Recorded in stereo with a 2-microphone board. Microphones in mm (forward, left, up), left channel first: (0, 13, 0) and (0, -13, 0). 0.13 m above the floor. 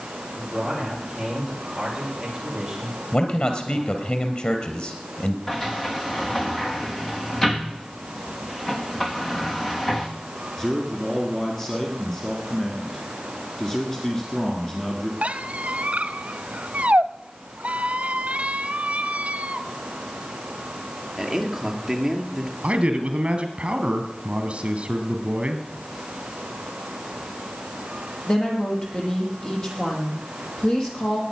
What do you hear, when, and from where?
0.3 s a man speaking: 5° right (ahead or behind), 10 m
3.1 s a man speaking: 55° left (ahead or behind), 2.5 m
5.5 s a sliding door: 20° left (ahead or behind), 2.5 m
10.6 s a man speaking: 20° left (ahead or behind), 2 m
15.2 s a squeak: 70° right (ahead or behind), 0.7 m
21.2 s a man speaking: 10° right (ahead or behind), 3 m
22.6 s a man speaking: 50° right (ahead or behind), 2.5 m
28.3 s a woman speaking: 40° left (ahead or behind), 4.5 m